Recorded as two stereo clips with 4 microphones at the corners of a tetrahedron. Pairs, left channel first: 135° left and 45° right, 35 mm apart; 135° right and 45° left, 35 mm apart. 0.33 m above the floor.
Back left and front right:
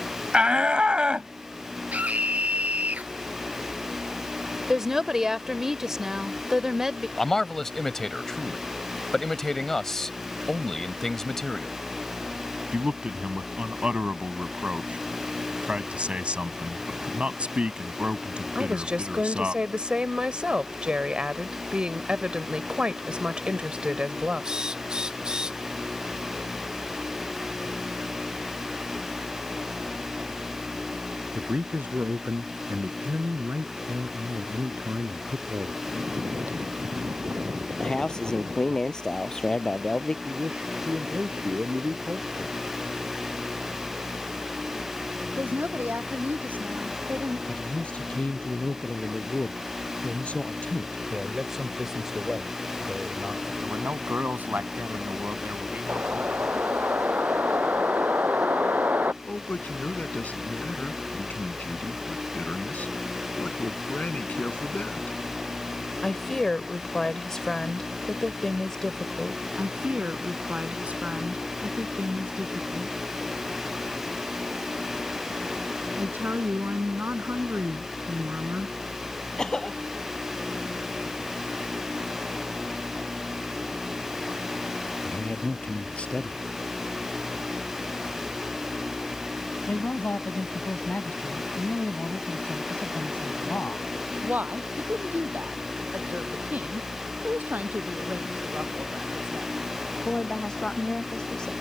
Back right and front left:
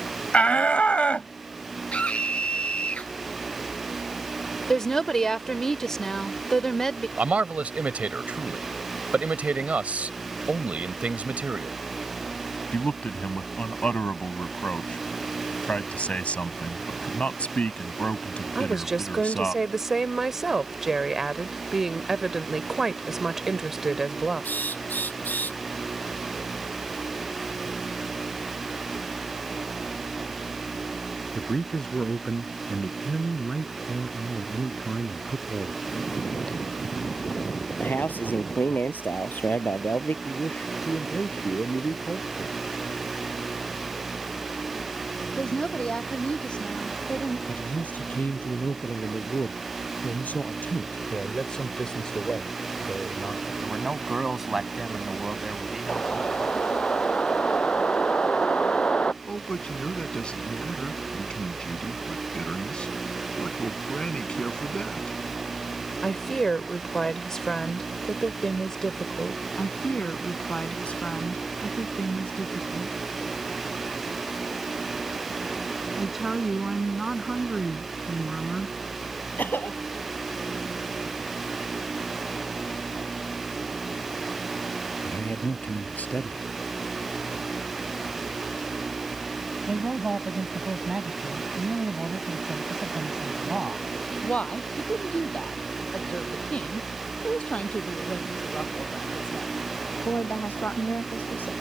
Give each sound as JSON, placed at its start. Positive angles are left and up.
{"t": 0.3, "sound": "a shout", "azimuth_deg": -95}
{"t": 1.9, "sound": "a scream", "azimuth_deg": -85}
{"t": 4.7, "sound": "a woman speaking", "azimuth_deg": -85}
{"t": 7.2, "sound": "a man speaking", "azimuth_deg": 65}
{"t": 12.7, "sound": "a man speaking", "azimuth_deg": -95}
{"t": 18.6, "sound": "a woman speaking", "azimuth_deg": -20}
{"t": 24.4, "sound": "a drill", "azimuth_deg": -110}
{"t": 31.4, "sound": "a man speaking", "azimuth_deg": -60}
{"t": 35.9, "sound": "snoring", "azimuth_deg": -70}
{"t": 37.8, "sound": "a man speaking", "azimuth_deg": -155}
{"t": 40.2, "sound": "a man speaking", "azimuth_deg": -95}
{"t": 45.4, "sound": "a woman speaking", "azimuth_deg": -75}
{"t": 47.5, "sound": "a man speaking", "azimuth_deg": -170}
{"t": 51.1, "sound": "a man speaking", "azimuth_deg": -105}
{"t": 53.6, "sound": "a man speaking", "azimuth_deg": -35}
{"t": 55.9, "sound": "a whoosh", "azimuth_deg": -75}
{"t": 59.2, "sound": "a man speaking", "azimuth_deg": 170}
{"t": 66.0, "sound": "a woman speaking", "azimuth_deg": 180}
{"t": 69.6, "sound": "a woman speaking", "azimuth_deg": -90}
{"t": 76.0, "sound": "a woman speaking", "azimuth_deg": -40}
{"t": 79.4, "sound": "a cough", "azimuth_deg": -155}
{"t": 85.0, "sound": "a man speaking", "azimuth_deg": -170}
{"t": 89.7, "sound": "a man speaking", "azimuth_deg": 115}
{"t": 94.2, "sound": "a woman speaking", "azimuth_deg": -80}
{"t": 100.0, "sound": "a woman speaking", "azimuth_deg": -155}